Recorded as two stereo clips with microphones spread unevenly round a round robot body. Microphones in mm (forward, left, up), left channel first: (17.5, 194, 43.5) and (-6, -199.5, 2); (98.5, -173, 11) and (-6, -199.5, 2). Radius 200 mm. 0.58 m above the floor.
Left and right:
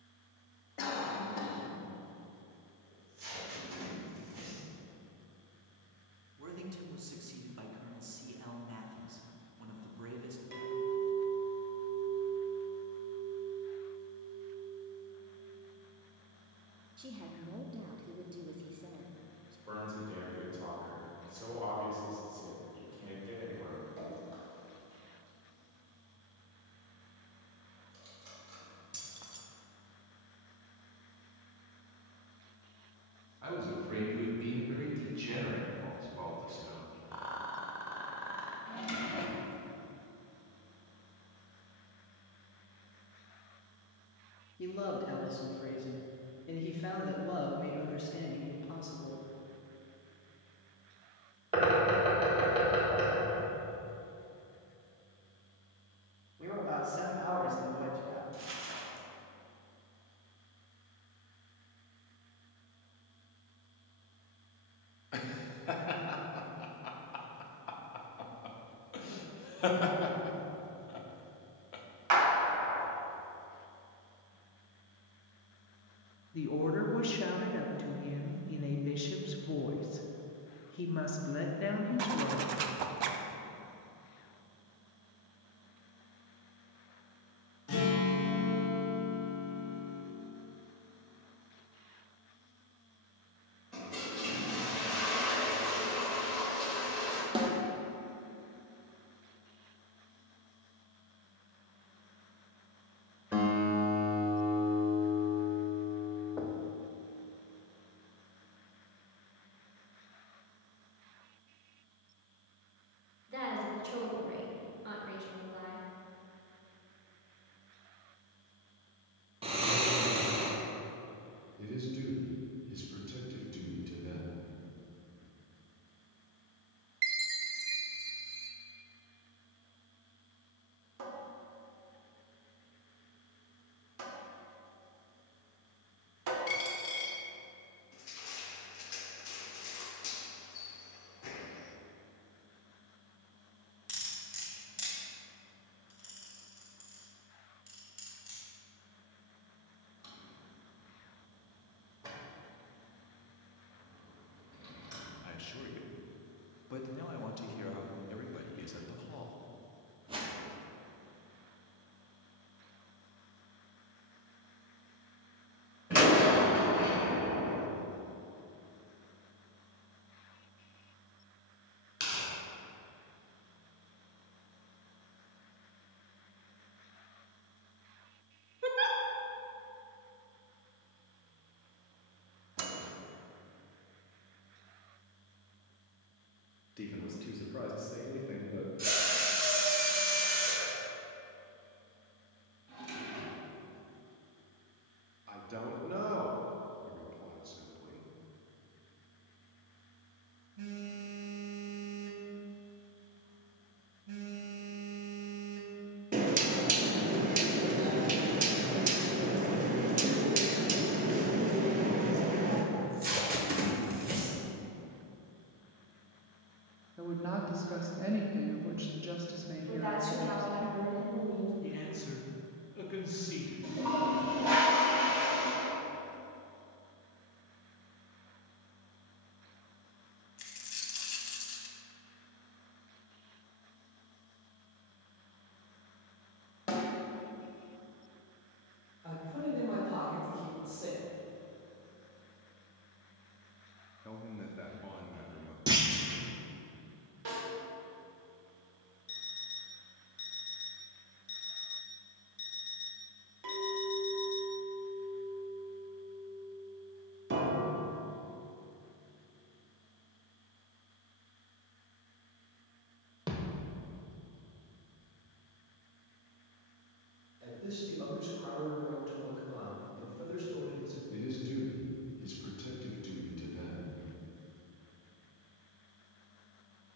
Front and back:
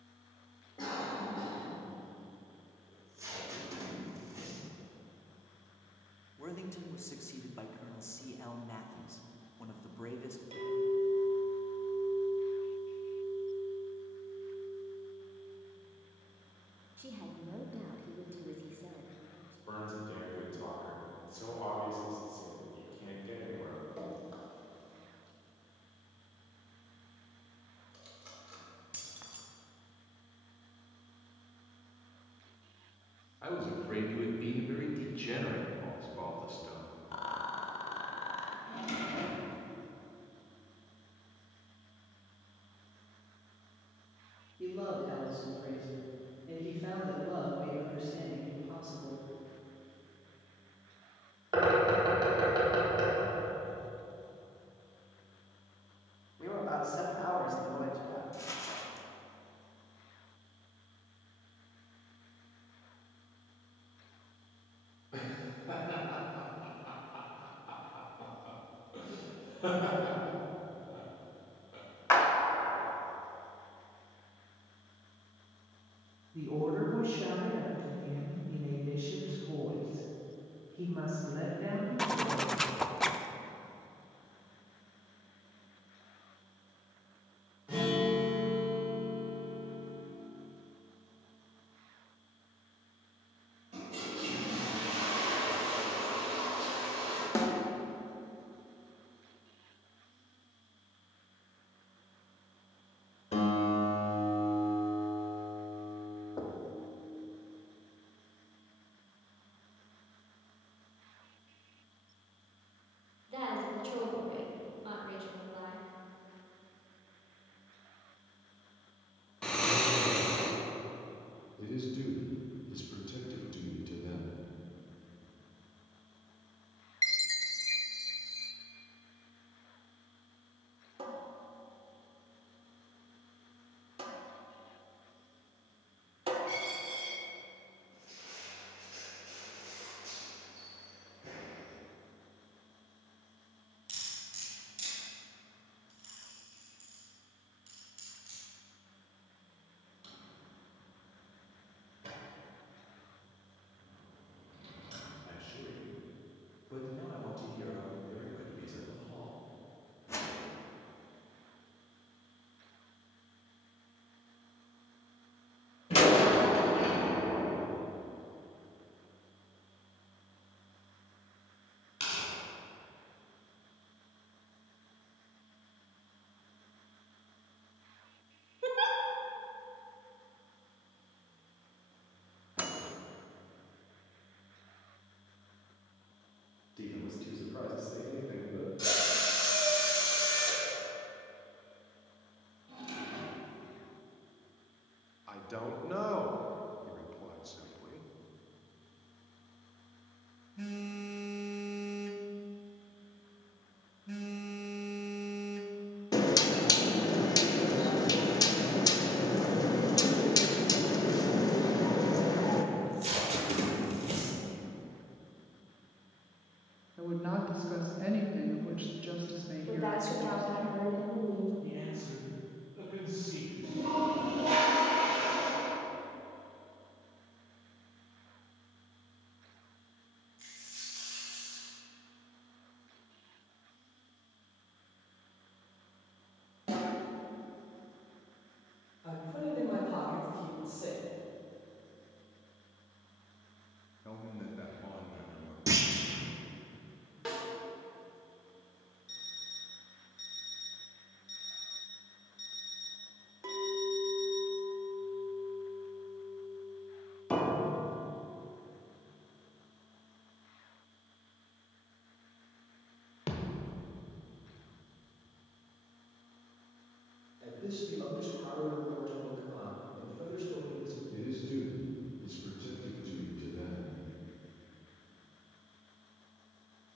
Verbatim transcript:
Worthington was succeeded by Colonel C L Matthews, one of the bravest. She had no doubt he would do as he said. Burns a damn good talker. So obviously sincere, you can't get anywhere with him. I was afraid you had been a very degenerate all all this time. He loved Allison Fraser, and he found that love made understanding impossible. We were about seven hours in the voyage back. The order was shouted up to him in a bishop's voice. He must let down his guard. That is a patrol rig, Aunt Rachel replied. It is duty, his protective duty to them. I'm sure you would. But now I want to hear how everybody is at the hall. Deacon was too surprised to say anything, but... I don't know, he replied simply. I would not discuss anything of which the justice may hear. But that's just how I heard and believed. The answer, a conceited. I put it in my pocket to keep it safe. Tell him that that bond member must... At this, the others crowded around Tull Khan, and Featherstone and his... It is duty, his protective duty to them.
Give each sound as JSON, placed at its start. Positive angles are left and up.
{"t": 0.8, "sound": "a cough", "azimuth_deg": 75, "distance_m": 1.2}
{"t": 2.9, "sound": "tape being pulled", "azimuth_deg": -110, "distance_m": 2.5}
{"t": 6.4, "sound": "a man speaking", "azimuth_deg": -55, "distance_m": 0.9}
{"t": 10.5, "sound": "a clink", "azimuth_deg": -155, "distance_m": 1.5}
{"t": 17.0, "sound": "a woman speaking", "azimuth_deg": -140, "distance_m": 0.6}
{"t": 19.7, "sound": "a man speaking", "azimuth_deg": -20, "distance_m": 2.5}
{"t": 24.0, "sound": "dripping", "azimuth_deg": -90, "distance_m": 2.5}
{"t": 28.9, "sound": "keys jangling", "azimuth_deg": -135, "distance_m": 0.6}
{"t": 33.4, "sound": "a man speaking", "azimuth_deg": -60, "distance_m": 2.0}
{"t": 37.1, "sound": "a rattle", "azimuth_deg": -5, "distance_m": 0.6}
{"t": 38.7, "sound": "a drawer", "azimuth_deg": 10, "distance_m": 1.0}
{"t": 44.6, "sound": "a man speaking", "azimuth_deg": 130, "distance_m": 0.8}
{"t": 51.5, "sound": "a bird", "azimuth_deg": -160, "distance_m": 1.5}
{"t": 56.4, "sound": "a man speaking", "azimuth_deg": -35, "distance_m": 1.4}
{"t": 58.3, "sound": "crumpling", "azimuth_deg": -50, "distance_m": 0.9}
{"t": 65.1, "sound": "laughter", "azimuth_deg": 75, "distance_m": 1.0}
{"t": 72.1, "sound": "a clap", "azimuth_deg": -55, "distance_m": 1.8}
{"t": 76.3, "sound": "a woman speaking", "azimuth_deg": 145, "distance_m": 0.7}
{"t": 82.0, "sound": "a zipper", "azimuth_deg": -75, "distance_m": 0.5}
{"t": 87.7, "sound": "a guitar", "azimuth_deg": 125, "distance_m": 1.5}
{"t": 93.7, "sound": "a toilet flushing", "azimuth_deg": 175, "distance_m": 1.2}
{"t": 97.3, "sound": "a snare drum", "azimuth_deg": -40, "distance_m": 1.0}
{"t": 103.3, "sound": "a guitar", "azimuth_deg": -10, "distance_m": 0.9}
{"t": 106.4, "sound": "knocking", "azimuth_deg": -5, "distance_m": 0.7}
{"t": 113.3, "sound": "a woman speaking", "azimuth_deg": -155, "distance_m": 1.6}
{"t": 119.4, "sound": "snoring", "azimuth_deg": -70, "distance_m": 0.8}
{"t": 121.6, "sound": "a man speaking", "azimuth_deg": -30, "distance_m": 1.6}
{"t": 127.0, "sound": "a chime", "azimuth_deg": -50, "distance_m": 0.7}
{"t": 131.0, "sound": "a cupboard door", "azimuth_deg": -135, "distance_m": 1.0}
{"t": 136.5, "sound": "a dropped coin", "azimuth_deg": 110, "distance_m": 1.8}
{"t": 137.9, "sound": "crushing", "azimuth_deg": 140, "distance_m": 0.6}
{"t": 143.9, "sound": "cutlery clinking", "azimuth_deg": 180, "distance_m": 1.5}
{"t": 150.0, "sound": "a drawer", "azimuth_deg": -175, "distance_m": 1.4}
{"t": 155.2, "sound": "a man speaking", "azimuth_deg": 70, "distance_m": 0.8}
{"t": 160.1, "sound": "a whoosh", "azimuth_deg": -40, "distance_m": 0.9}
{"t": 165.9, "sound": "a door slam", "azimuth_deg": -10, "distance_m": 2.0}
{"t": 172.0, "sound": "tearing paper", "azimuth_deg": 20, "distance_m": 2.5}
{"t": 178.6, "sound": "a giggle", "azimuth_deg": -155, "distance_m": 0.6}
{"t": 182.6, "sound": "a microwave", "azimuth_deg": -95, "distance_m": 0.7}
{"t": 186.8, "sound": "a man speaking", "azimuth_deg": 25, "distance_m": 1.0}
{"t": 188.8, "sound": "a drill", "azimuth_deg": -35, "distance_m": 1.4}
{"t": 192.7, "sound": "a drawer", "azimuth_deg": -125, "distance_m": 1.8}
{"t": 195.3, "sound": "a man speaking", "azimuth_deg": -85, "distance_m": 0.9}
{"t": 200.6, "sound": "a phone buzzing", "azimuth_deg": -75, "distance_m": 1.0}
{"t": 206.1, "sound": "knocking", "azimuth_deg": -40, "distance_m": 0.5}
{"t": 212.7, "sound": "tape being pulled", "azimuth_deg": -160, "distance_m": 1.0}
{"t": 217.0, "sound": "a woman speaking", "azimuth_deg": -145, "distance_m": 0.8}
{"t": 219.7, "sound": "a woman speaking", "azimuth_deg": -50, "distance_m": 2.0}
{"t": 221.6, "sound": "a man speaking", "azimuth_deg": 145, "distance_m": 1.1}
{"t": 223.6, "sound": "a toilet flushing", "azimuth_deg": 180, "distance_m": 1.1}
{"t": 230.4, "sound": "a dropped coin", "azimuth_deg": 135, "distance_m": 0.7}
{"t": 236.7, "sound": "a snare drum", "azimuth_deg": 160, "distance_m": 1.5}
{"t": 239.0, "sound": "a man speaking", "azimuth_deg": -20, "distance_m": 2.0}
{"t": 244.0, "sound": "a man speaking", "azimuth_deg": -10, "distance_m": 0.6}
{"t": 245.7, "sound": "a clunk", "azimuth_deg": -155, "distance_m": 0.6}
{"t": 247.2, "sound": "a snare drum", "azimuth_deg": -80, "distance_m": 2.5}
{"t": 249.1, "sound": "an alarm clock", "azimuth_deg": 25, "distance_m": 0.9}
{"t": 253.4, "sound": "a clink", "azimuth_deg": -110, "distance_m": 1.4}
{"t": 257.3, "sound": "a piano", "azimuth_deg": -70, "distance_m": 0.8}
{"t": 263.3, "sound": "a thud", "azimuth_deg": -15, "distance_m": 0.9}
{"t": 267.4, "sound": "a man speaking", "azimuth_deg": -135, "distance_m": 2.0}
{"t": 271.1, "sound": "a man speaking", "azimuth_deg": 70, "distance_m": 1.6}